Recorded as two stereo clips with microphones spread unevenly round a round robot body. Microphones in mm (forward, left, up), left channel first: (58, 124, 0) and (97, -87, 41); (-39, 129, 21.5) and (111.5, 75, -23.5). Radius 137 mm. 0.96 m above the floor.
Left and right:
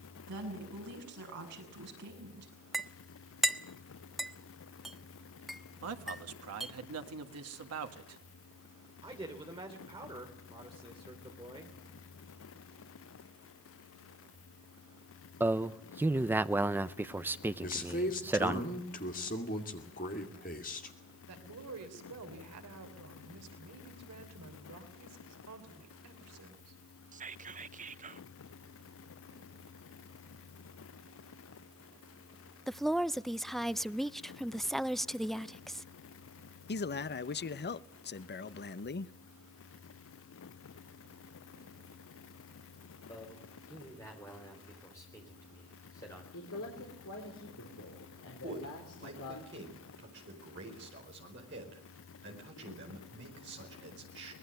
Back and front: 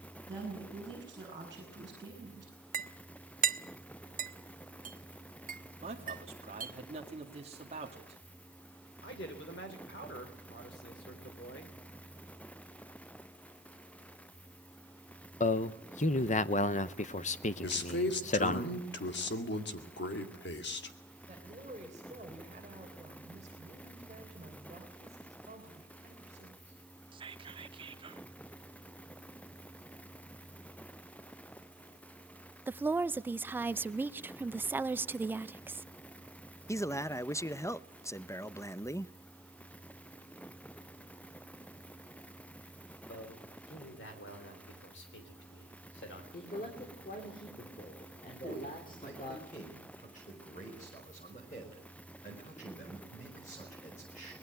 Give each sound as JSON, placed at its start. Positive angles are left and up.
{"t": 0.3, "sound": "a woman speaking", "azimuth_deg": -95, "distance_m": 7.0}
{"t": 2.7, "sound": "a clink", "azimuth_deg": 10, "distance_m": 1.4}
{"t": 5.8, "sound": "a man speaking", "azimuth_deg": -75, "distance_m": 1.9}
{"t": 9.0, "sound": "a man speaking", "azimuth_deg": -155, "distance_m": 3.0}
{"t": 15.4, "sound": "a man speaking", "azimuth_deg": -175, "distance_m": 0.6}
{"t": 17.6, "sound": "a man speaking", "azimuth_deg": 155, "distance_m": 2.5}
{"t": 21.3, "sound": "a woman speaking", "azimuth_deg": -85, "distance_m": 3.5}
{"t": 27.1, "sound": "whispering", "azimuth_deg": -25, "distance_m": 1.0}
{"t": 32.7, "sound": "a woman speaking", "azimuth_deg": 25, "distance_m": 0.7}
{"t": 36.7, "sound": "a man speaking", "azimuth_deg": 80, "distance_m": 0.7}
{"t": 43.1, "sound": "a man speaking", "azimuth_deg": 180, "distance_m": 4.0}
{"t": 46.3, "sound": "a man speaking", "azimuth_deg": 125, "distance_m": 3.5}
{"t": 48.4, "sound": "a man speaking", "azimuth_deg": -135, "distance_m": 5.0}